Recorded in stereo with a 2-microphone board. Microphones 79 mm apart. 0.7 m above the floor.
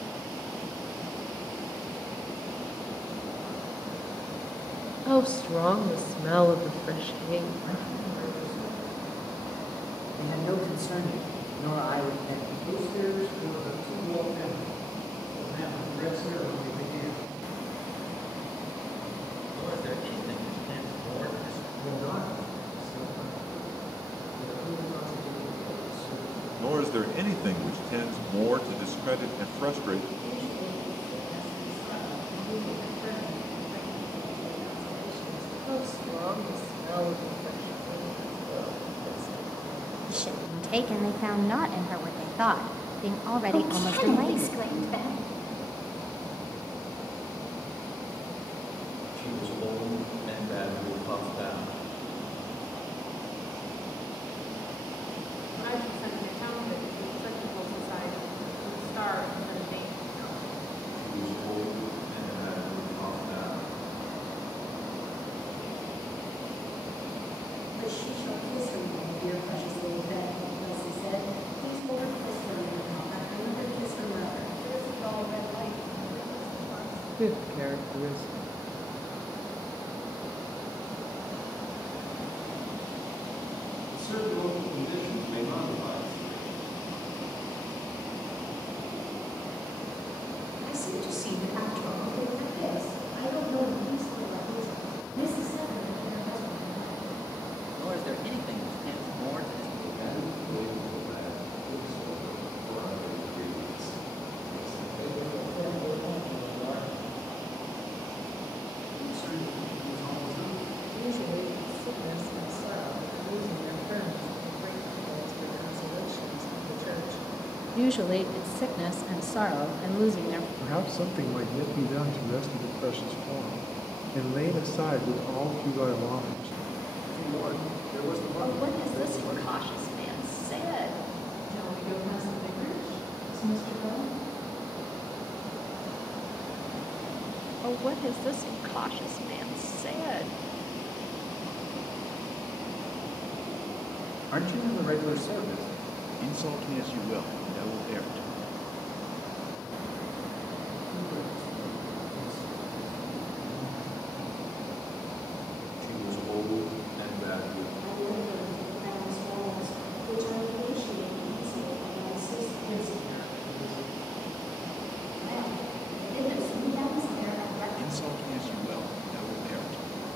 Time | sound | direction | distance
5.0 | a woman speaking | 15° left (ahead or behind) | 0.7 m
7.6 | a man speaking | 65° left (ahead or behind) | 4.5 m
10.2 | a man speaking | 60° left (ahead or behind) | 2.0 m
12.6 | a man speaking | 30° left (ahead or behind) | 8 m
19.5 | a man speaking | 15° left (ahead or behind) | 3.5 m
21.8 | a man speaking | 40° left (ahead or behind) | 7 m
26.6 | a man speaking | 35° right (ahead or behind) | 0.6 m
30.2 | a woman speaking | 10° left (ahead or behind) | 7 m
35.6 | a woman speaking | 30° right (ahead or behind) | 1.1 m
40.1 | a woman speaking | 15° right (ahead or behind) | 0.5 m
43.5 | a woman speaking | 30° left (ahead or behind) | 1.8 m
49.2 | a man speaking | 30° left (ahead or behind) | 4 m
55.6 | a woman speaking | 30° left (ahead or behind) | 2.5 m
60.9 | a man speaking | 45° left (ahead or behind) | 6 m
67.8 | a woman speaking | 50° left (ahead or behind) | 7.5 m
74.6 | a woman speaking | 20° left (ahead or behind) | 3.5 m
77.2 | a man speaking | 25° right (ahead or behind) | 0.6 m
83.9 | a man speaking | 60° left (ahead or behind) | 5.5 m
90.7 | a woman speaking | 5° right (ahead or behind) | 4 m
92.4 | a woman speaking | 55° left (ahead or behind) | 8 m
97.8 | a man speaking | 10° right (ahead or behind) | 1.1 m
99.8 | a man speaking | 50° left (ahead or behind) | 8 m
105.0 | a man speaking | 35° left (ahead or behind) | 3.5 m
109.0 | a man speaking | 45° left (ahead or behind) | 6.5 m
111.0 | a woman speaking | 50° right (ahead or behind) | 2.5 m
117.8 | a woman speaking | 5° left (ahead or behind) | 0.6 m
120.6 | a man speaking | 15° left (ahead or behind) | 0.9 m
127.1 | a man speaking | 40° left (ahead or behind) | 2.5 m
128.4 | a woman speaking | 15° left (ahead or behind) | 2.5 m
131.5 | a woman speaking | 50° left (ahead or behind) | 7 m
137.6 | a woman speaking | 15° left (ahead or behind) | 0.6 m
144.3 | a man speaking | 45° left (ahead or behind) | 1.4 m
146.2 | a man speaking | 15° right (ahead or behind) | 0.6 m
150.8 | a man speaking | 30° left (ahead or behind) | 2 m
155.8 | a man speaking | 45° left (ahead or behind) | 2 m
157.8 | a woman speaking | 15° right (ahead or behind) | 6.5 m
162.7 | a man speaking | 70° left (ahead or behind) | 4.5 m
165.2 | a woman speaking | 25° right (ahead or behind) | 6 m
167.8 | a man speaking | centre (ahead or behind) | 1.2 m